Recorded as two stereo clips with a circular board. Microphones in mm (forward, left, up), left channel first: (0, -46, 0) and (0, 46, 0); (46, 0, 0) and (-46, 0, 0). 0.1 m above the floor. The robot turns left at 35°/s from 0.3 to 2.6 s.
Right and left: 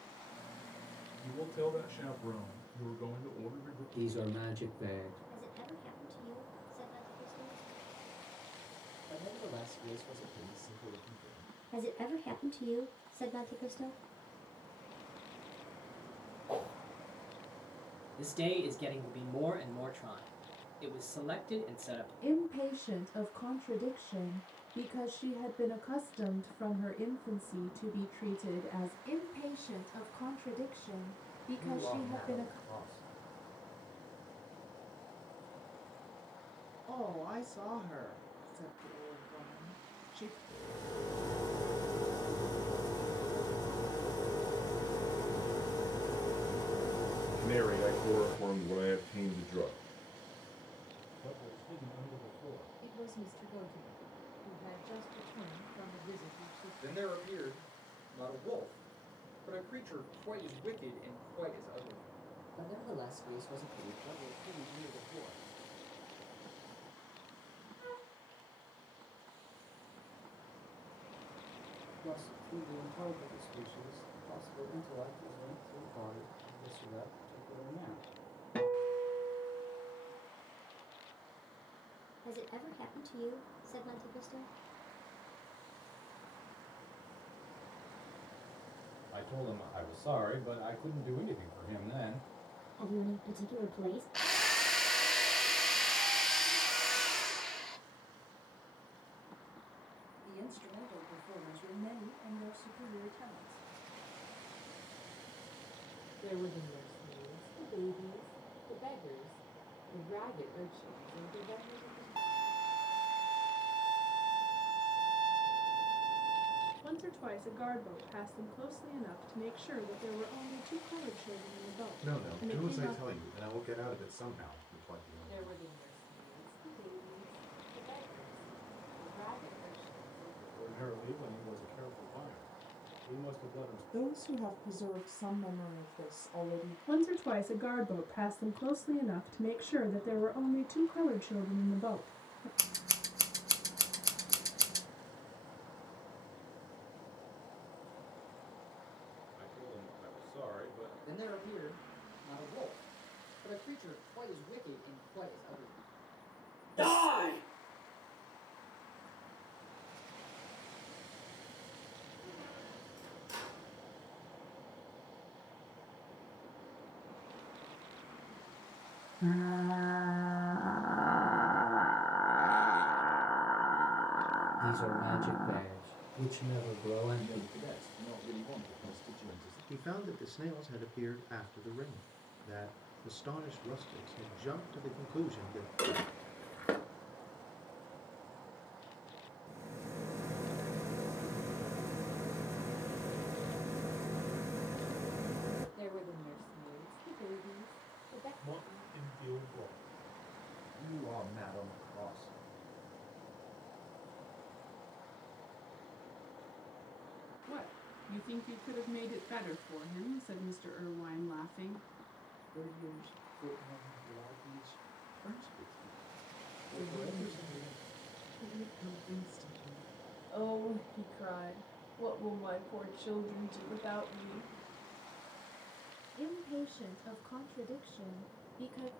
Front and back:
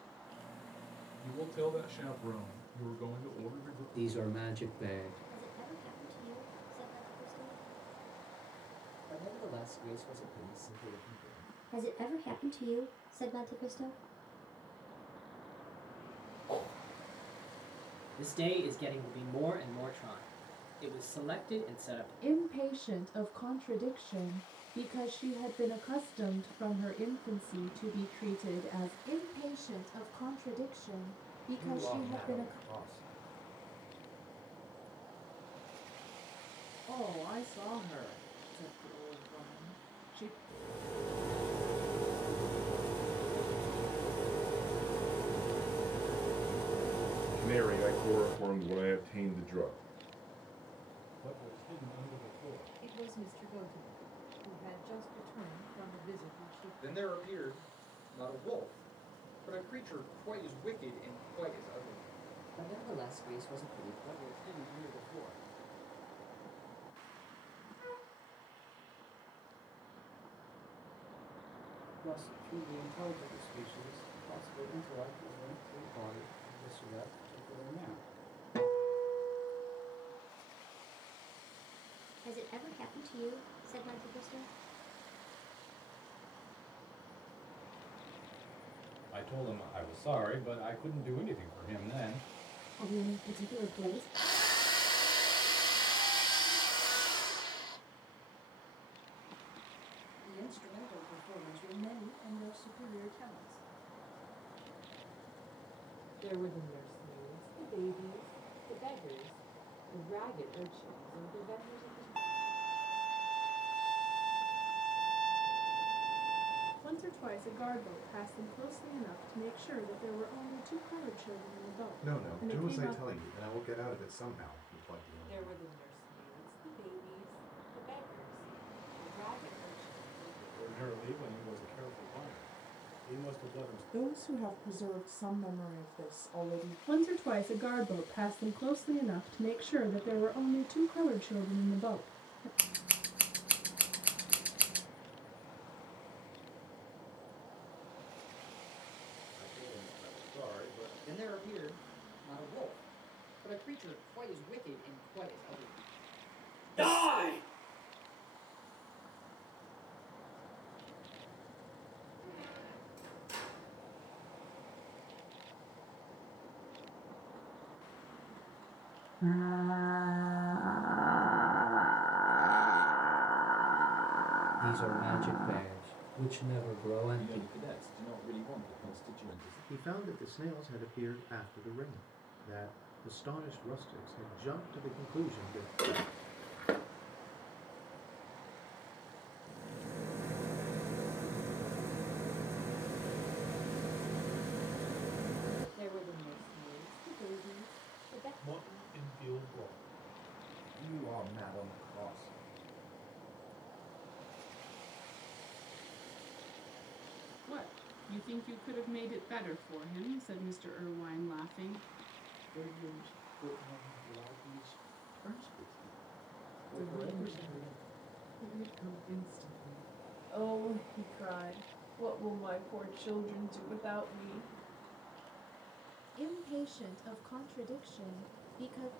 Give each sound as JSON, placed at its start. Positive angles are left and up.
{"t": 1.2, "sound": "a man speaking", "azimuth_deg": -65, "distance_m": 1.6}
{"t": 3.9, "sound": "a man speaking", "azimuth_deg": 90, "distance_m": 1.8}
{"t": 5.3, "sound": "a woman speaking", "azimuth_deg": -140, "distance_m": 1.6}
{"t": 9.1, "sound": "a man speaking", "azimuth_deg": -65, "distance_m": 3.0}
{"t": 11.7, "sound": "a woman speaking", "azimuth_deg": -40, "distance_m": 1.7}
{"t": 16.5, "sound": "a whoosh", "azimuth_deg": 15, "distance_m": 0.9}
{"t": 18.2, "sound": "a man speaking", "azimuth_deg": 130, "distance_m": 1.1}
{"t": 22.2, "sound": "a woman speaking", "azimuth_deg": -65, "distance_m": 1.3}
{"t": 29.1, "sound": "a woman speaking", "azimuth_deg": -145, "distance_m": 1.4}
{"t": 31.6, "sound": "a man speaking", "azimuth_deg": -90, "distance_m": 2.5}
{"t": 36.9, "sound": "a woman speaking", "azimuth_deg": 10, "distance_m": 1.2}
{"t": 40.5, "sound": "a rattle", "azimuth_deg": -60, "distance_m": 1.5}
{"t": 47.4, "sound": "a man speaking", "azimuth_deg": -110, "distance_m": 2.0}
{"t": 51.2, "sound": "a man speaking", "azimuth_deg": -100, "distance_m": 2.0}
{"t": 52.8, "sound": "a woman speaking", "azimuth_deg": -70, "distance_m": 2.5}
{"t": 56.8, "sound": "a man speaking", "azimuth_deg": 65, "distance_m": 1.8}
{"t": 62.6, "sound": "a man speaking", "azimuth_deg": 100, "distance_m": 1.6}
{"t": 64.0, "sound": "a man speaking", "azimuth_deg": 55, "distance_m": 1.9}
{"t": 67.8, "sound": "a flute", "azimuth_deg": -55, "distance_m": 1.9}
{"t": 72.0, "sound": "a man speaking", "azimuth_deg": -100, "distance_m": 2.5}
{"t": 78.5, "sound": "a guitar", "azimuth_deg": -25, "distance_m": 1.0}
{"t": 82.2, "sound": "a woman speaking", "azimuth_deg": -100, "distance_m": 1.6}
{"t": 89.1, "sound": "a man speaking", "azimuth_deg": 75, "distance_m": 2.0}
{"t": 92.8, "sound": "a woman speaking", "azimuth_deg": -80, "distance_m": 2.0}
{"t": 94.1, "sound": "a drill", "azimuth_deg": -5, "distance_m": 0.8}
{"t": 100.2, "sound": "a woman speaking", "azimuth_deg": 110, "distance_m": 1.9}
{"t": 106.2, "sound": "a woman speaking", "azimuth_deg": -75, "distance_m": 2.5}
{"t": 112.2, "sound": "a violin", "azimuth_deg": 80, "distance_m": 0.5}
{"t": 116.8, "sound": "a woman speaking", "azimuth_deg": 25, "distance_m": 1.1}
{"t": 122.0, "sound": "a man speaking", "azimuth_deg": 50, "distance_m": 1.6}
{"t": 125.3, "sound": "a woman speaking", "azimuth_deg": -100, "distance_m": 2.5}
{"t": 130.6, "sound": "a man speaking", "azimuth_deg": -90, "distance_m": 2.0}
{"t": 133.9, "sound": "a woman speaking", "azimuth_deg": -110, "distance_m": 2.5}
{"t": 136.9, "sound": "a woman speaking", "azimuth_deg": -60, "distance_m": 1.3}
{"t": 142.6, "sound": "scissors", "azimuth_deg": 110, "distance_m": 0.5}
{"t": 149.4, "sound": "a man speaking", "azimuth_deg": 10, "distance_m": 1.4}
{"t": 151.1, "sound": "a man speaking", "azimuth_deg": -90, "distance_m": 2.5}
{"t": 156.8, "sound": "a shout", "azimuth_deg": -95, "distance_m": 2.5}
{"t": 162.2, "sound": "a squeak", "azimuth_deg": 125, "distance_m": 1.3}
{"t": 169.2, "sound": "frying", "azimuth_deg": -35, "distance_m": 0.6}
{"t": 174.6, "sound": "a man speaking", "azimuth_deg": -60, "distance_m": 1.8}
{"t": 177.2, "sound": "a man speaking", "azimuth_deg": -65, "distance_m": 2.5}
{"t": 179.7, "sound": "a man speaking", "azimuth_deg": 170, "distance_m": 1.1}
{"t": 185.8, "sound": "dishes clattering", "azimuth_deg": -55, "distance_m": 0.8}
{"t": 189.5, "sound": "a rattle", "azimuth_deg": 135, "distance_m": 0.6}
{"t": 195.8, "sound": "a woman speaking", "azimuth_deg": -70, "distance_m": 2.5}
{"t": 198.4, "sound": "a man speaking", "azimuth_deg": 75, "distance_m": 2.0}
{"t": 200.8, "sound": "a man speaking", "azimuth_deg": -15, "distance_m": 1.6}
{"t": 207.5, "sound": "a woman speaking", "azimuth_deg": -100, "distance_m": 1.2}
{"t": 212.5, "sound": "a man speaking", "azimuth_deg": -70, "distance_m": 2.5}
{"t": 216.8, "sound": "a woman speaking", "azimuth_deg": 180, "distance_m": 1.2}
{"t": 220.3, "sound": "a woman speaking", "azimuth_deg": -95, "distance_m": 2.5}
{"t": 226.2, "sound": "a woman speaking", "azimuth_deg": -100, "distance_m": 1.1}